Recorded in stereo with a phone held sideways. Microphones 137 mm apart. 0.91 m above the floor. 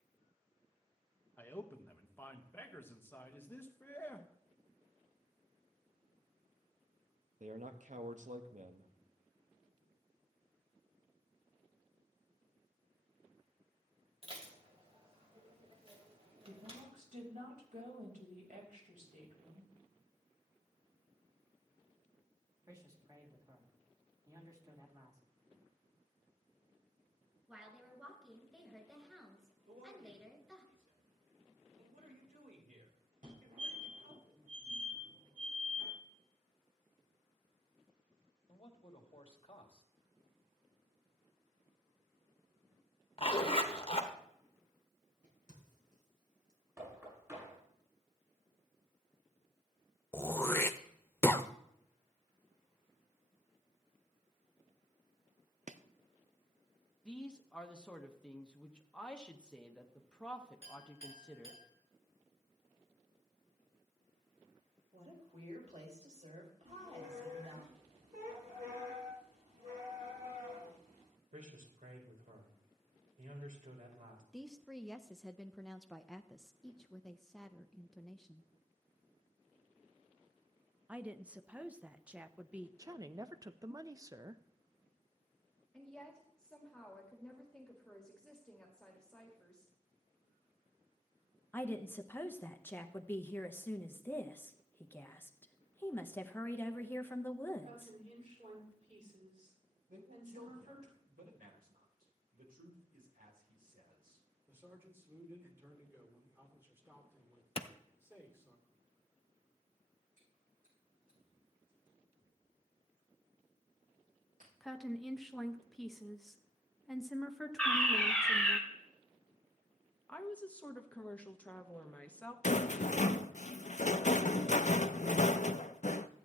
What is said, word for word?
I open them and find beggars inside. Is this fair? They are not cowards like men. The monks did not go into the extra stateroom. Precious prayed with her. He understood at last. While they were walking, they heard the hounds, and later the... What are you doing here? Where did you come? What would a horse cost? These are the sort of things which I should say that the prophet ought to consider. What a queer place to serve pies, isn't it? Precious prayed with her. He understood at last. These three yeses had been pronounced by Athos, each with a sadder intonation. I didn't suppose that chap would be... Johnny never took the money, sir. And yet, somehow, I could never think of her as existing outside of Cypher's. I didn't suppose that chap would be here as soon as this, he gasped. He must have hurried over here from the woods. Cut in inch-length pieces. And so hurt, but it matters not. The truth is as he says. The sergeant saluted and turned to go when the officer stopped him with, "Say, son." Cut in inch-length pieces and simmer for twenty minutes. And I was a sort of commercial traveler myself.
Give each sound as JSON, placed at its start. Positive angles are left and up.
{"t": 1.4, "sound": "a man speaking", "side_deg": 15, "distance_m": 1.1}
{"t": 7.4, "sound": "a man speaking", "side_deg": -65, "distance_m": 1.0}
{"t": 14.2, "sound": "dishes clattering", "side_deg": -40, "distance_m": 2.5}
{"t": 16.5, "sound": "a woman speaking", "side_deg": -65, "distance_m": 4.0}
{"t": 22.7, "sound": "a man speaking", "side_deg": -25, "distance_m": 2.5}
{"t": 27.5, "sound": "a woman speaking", "side_deg": -10, "distance_m": 4.0}
{"t": 29.7, "sound": "a man speaking", "side_deg": -75, "distance_m": 3.5}
{"t": 33.2, "sound": "a fire alarm", "side_deg": -75, "distance_m": 7.0}
{"t": 38.5, "sound": "a man speaking", "side_deg": 40, "distance_m": 1.9}
{"t": 43.2, "sound": "a zipper", "side_deg": 45, "distance_m": 1.2}
{"t": 45.2, "sound": "a crack", "side_deg": -60, "distance_m": 3.5}
{"t": 46.8, "sound": "knocking", "side_deg": -20, "distance_m": 7.0}
{"t": 50.1, "sound": "throat clearing", "side_deg": 15, "distance_m": 0.6}
{"t": 55.7, "sound": "chopping", "side_deg": -65, "distance_m": 0.5}
{"t": 57.0, "sound": "a man speaking", "side_deg": 5, "distance_m": 1.0}
{"t": 60.6, "sound": "a clink", "side_deg": -40, "distance_m": 6.5}
{"t": 64.9, "sound": "a woman speaking", "side_deg": -50, "distance_m": 4.5}
{"t": 66.7, "sound": "a squeak", "side_deg": -80, "distance_m": 7.5}
{"t": 71.3, "sound": "a man speaking", "side_deg": -65, "distance_m": 3.5}
{"t": 74.3, "sound": "a woman speaking", "side_deg": 5, "distance_m": 0.5}
{"t": 80.9, "sound": "a woman speaking", "side_deg": -10, "distance_m": 0.6}
{"t": 82.8, "sound": "a woman speaking", "side_deg": -25, "distance_m": 0.5}
{"t": 85.7, "sound": "a woman speaking", "side_deg": 5, "distance_m": 1.6}
{"t": 91.5, "sound": "a woman speaking", "side_deg": 15, "distance_m": 0.8}
{"t": 97.6, "sound": "a woman speaking", "side_deg": -60, "distance_m": 6.5}
{"t": 99.9, "sound": "a man speaking", "side_deg": -85, "distance_m": 3.0}
{"t": 104.5, "sound": "a man speaking", "side_deg": -15, "distance_m": 2.5}
{"t": 107.6, "sound": "a clap", "side_deg": 45, "distance_m": 0.5}
{"t": 110.2, "sound": "chewing", "side_deg": -70, "distance_m": 7.0}
{"t": 114.6, "sound": "a woman speaking", "side_deg": 0, "distance_m": 1.1}
{"t": 117.6, "sound": "a fire alarm", "side_deg": 5, "distance_m": 3.0}
{"t": 120.1, "sound": "a woman speaking", "side_deg": 10, "distance_m": 1.1}
{"t": 122.4, "sound": "a rattle", "side_deg": 60, "distance_m": 0.5}